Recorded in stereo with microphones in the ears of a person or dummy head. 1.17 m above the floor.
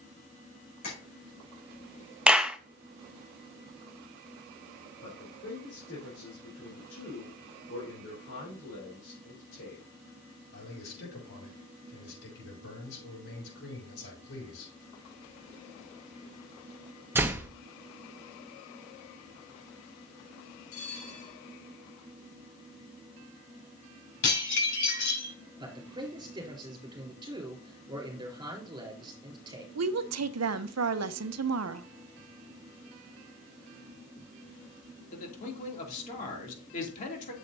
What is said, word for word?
But the biggest differences between the two were in their hind legs and tail. I lay a stick upon it, and the stick either burns or remains green as I please. But the greatest differences between the two were in their hind legs and tail. We will take them for our lesson tomorrow. The twinkling of stars is penetrating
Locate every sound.
0.8 s tapping: 60° left (ahead or behind), 4.5 m
2.3 s a clap: 5° right (ahead or behind), 0.6 m
5.0 s a man speaking: 70° left (ahead or behind), 4 m
10.5 s a man speaking: 65° left (ahead or behind), 5.5 m
17.1 s a door slam: 15° right (ahead or behind), 0.9 m
20.7 s a bell: 80° left, 4.5 m
24.2 s dishes clattering: 60° left (ahead or behind), 5 m
25.6 s a man speaking: 25° right (ahead or behind), 3.5 m
29.8 s a woman speaking: 75° right (ahead or behind), 0.7 m
35.1 s a man speaking: 40° left (ahead or behind), 2.5 m